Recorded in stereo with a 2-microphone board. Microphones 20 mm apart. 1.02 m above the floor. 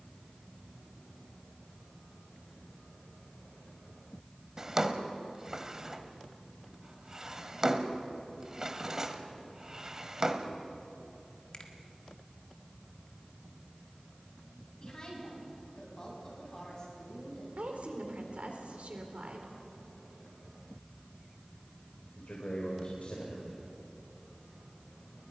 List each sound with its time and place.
4.6 s a drawer: 25° right (ahead or behind), 1.2 m
11.5 s a finger snap: 45° left (ahead or behind), 2 m
14.8 s a woman speaking: 35° left (ahead or behind), 8.5 m
17.6 s a woman speaking: 75° right (ahead or behind), 3.5 m
22.1 s a man speaking: 85° left, 3.5 m